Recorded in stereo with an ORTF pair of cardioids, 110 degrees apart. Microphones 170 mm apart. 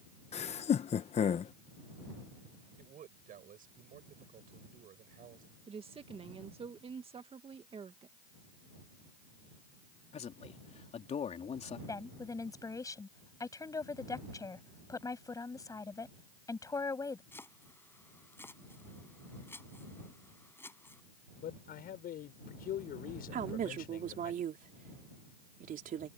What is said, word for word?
It would, doubtless, be more difficult to endure than Hal's. It is sickening and so insufferably arrogant. Presently, a door in one side. Then, with an inspiration, I turned over the deck chair, put my foot on the side of it, and tore away. But I have a peculiar reason. How for miserable was my youth. It is too late.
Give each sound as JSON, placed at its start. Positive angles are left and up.
{"t": 0.3, "sound": "laughter", "azimuth_deg": 40}
{"t": 2.8, "sound": "a man speaking", "azimuth_deg": -55}
{"t": 5.7, "sound": "a woman speaking", "azimuth_deg": -35}
{"t": 10.1, "sound": "a man speaking", "azimuth_deg": 40}
{"t": 11.9, "sound": "a woman speaking", "azimuth_deg": 20}
{"t": 17.3, "sound": "chopping", "azimuth_deg": 15}
{"t": 21.4, "sound": "a man speaking", "azimuth_deg": 60}
{"t": 23.3, "sound": "a woman speaking", "azimuth_deg": -55}